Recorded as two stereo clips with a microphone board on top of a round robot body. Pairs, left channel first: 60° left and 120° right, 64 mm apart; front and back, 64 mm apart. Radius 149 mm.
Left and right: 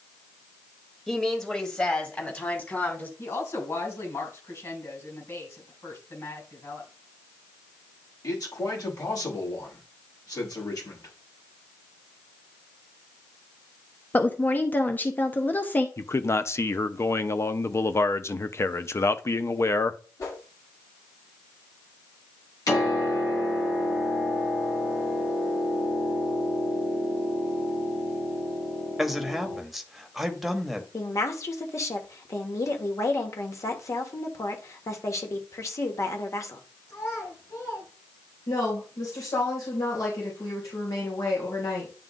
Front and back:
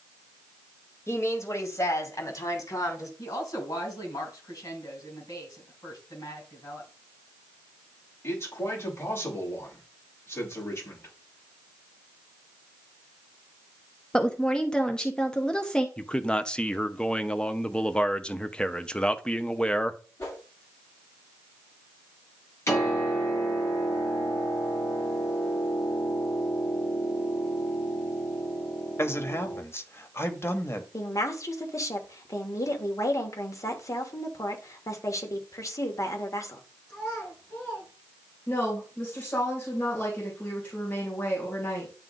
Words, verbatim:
He means what he says, and the time's come to... He also wisely marks crescendos in the bass at the first thematic development. It's quite a possible one, said Sir Richmond. But with morning dawn, she felt a little faint. You could not see her going along the boulevards in her carriage without being aware As it happens, I've done that. Being masters of the ship, they immediately weighed anchor and set sail from the port, lest they should be pursued by other vessels. No, Mister Stallings would not like it if we were to remain away overnight.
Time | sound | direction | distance
1.1 | a woman speaking | 15° right | 1.6 m
3.2 | a woman speaking | 20° left | 3.5 m
8.2 | a man speaking | 45° left | 5 m
14.1 | a woman speaking | 65° left | 1.0 m
16.0 | a man speaking | 70° left | 0.8 m
20.2 | a whoosh | 45° left | 4.5 m
22.7 | a piano | 45° left | 3 m
29.0 | a man speaking | 35° right | 1.3 m
30.9 | a woman speaking | 30° left | 1.6 m
36.9 | a child speaking | 50° left | 3 m
38.5 | a woman speaking | 60° left | 3 m